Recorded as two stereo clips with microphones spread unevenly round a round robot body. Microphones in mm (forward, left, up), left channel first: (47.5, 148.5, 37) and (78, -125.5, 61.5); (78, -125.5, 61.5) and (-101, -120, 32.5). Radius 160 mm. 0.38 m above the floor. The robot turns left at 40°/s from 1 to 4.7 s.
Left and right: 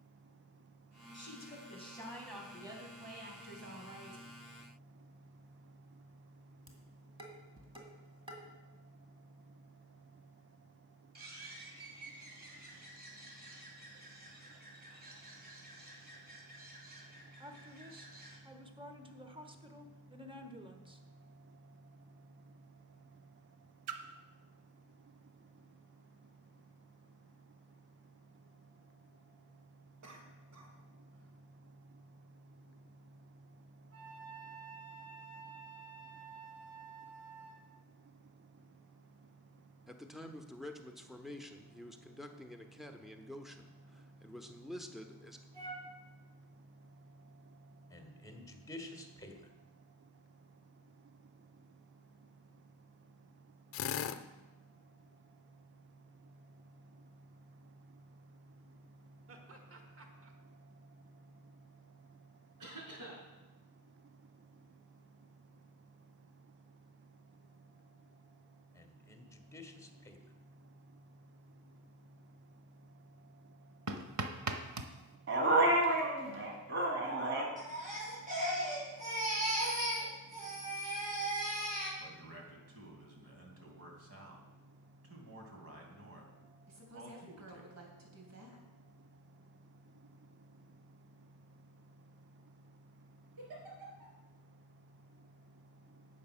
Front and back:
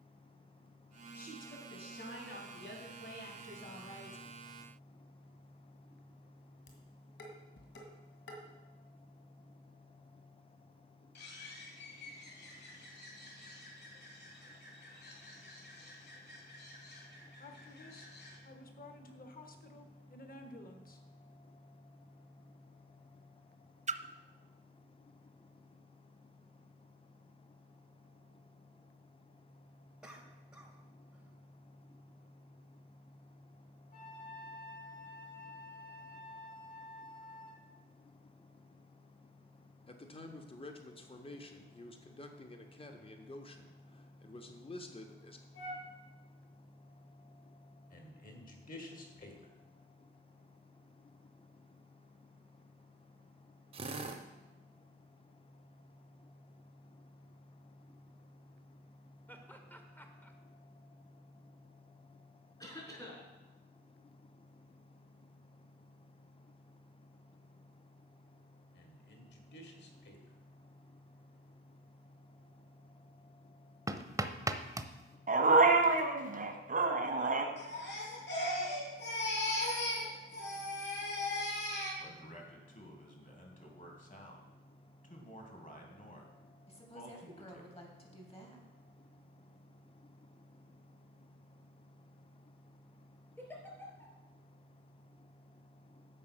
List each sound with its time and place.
1.1 s a woman speaking: 55° left, 3 m; by 4.2 s 70° right, 3 m
6.7 s dishes clattering: 10° right, 2 m
11.2 s a bird: 25° right, 2.5 m
17.4 s a woman speaking: 15° right, 1.4 m
23.9 s a splash: 130° right, 0.7 m
30.0 s a cough: 105° right, 2.5 m
33.9 s a flute: 45° right, 4 m
39.9 s a man speaking: 15° left, 0.9 m
45.5 s a flute: 20° left, 4 m
47.9 s a man speaking: 30° left, 1.8 m
53.7 s a drill: 125° left, 0.6 m
59.3 s laughter: 90° right, 1.4 m
62.6 s a cough: 70° right, 5.5 m
68.7 s a man speaking: 20° left, 1.6 m
73.9 s hammering: 110° right, 1.0 m
75.3 s a dog barking: 140° right, 1.6 m
77.6 s a baby crying: 20° right, 5.5 m
82.0 s a man speaking: 50° right, 3 m
86.7 s a woman speaking: 60° right, 3 m
93.4 s a giggle: 80° right, 3.5 m